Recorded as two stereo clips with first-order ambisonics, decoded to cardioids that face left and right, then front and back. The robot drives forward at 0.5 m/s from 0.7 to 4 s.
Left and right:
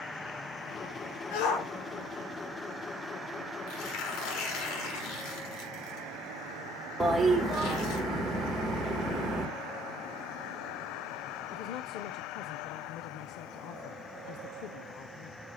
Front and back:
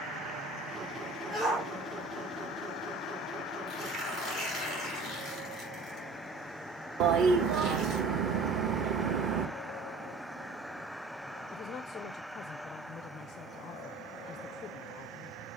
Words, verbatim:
It is not so much a present that I committed myself to offer as the tribute I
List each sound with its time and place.
1.3 s a shout: 95° left, 7 m
3.7 s tearing paper: 115° left, 5.5 m
7.0 s a toilet flushing: 170° right, 1.2 m
11.5 s a woman speaking: 60° left, 0.8 m